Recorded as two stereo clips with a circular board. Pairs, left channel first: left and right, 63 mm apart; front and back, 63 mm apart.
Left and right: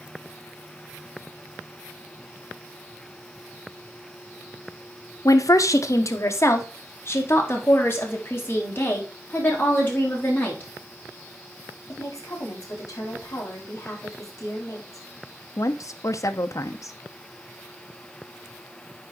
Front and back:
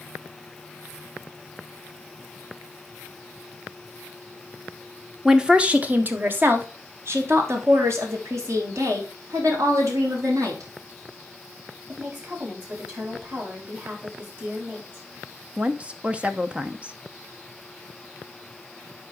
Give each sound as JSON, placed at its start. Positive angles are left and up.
{"t": 5.2, "sound": "a woman speaking", "azimuth_deg": 100, "distance_m": 0.8}
{"t": 11.9, "sound": "a woman speaking", "azimuth_deg": 120, "distance_m": 3.5}
{"t": 15.6, "sound": "a woman speaking", "azimuth_deg": 110, "distance_m": 0.5}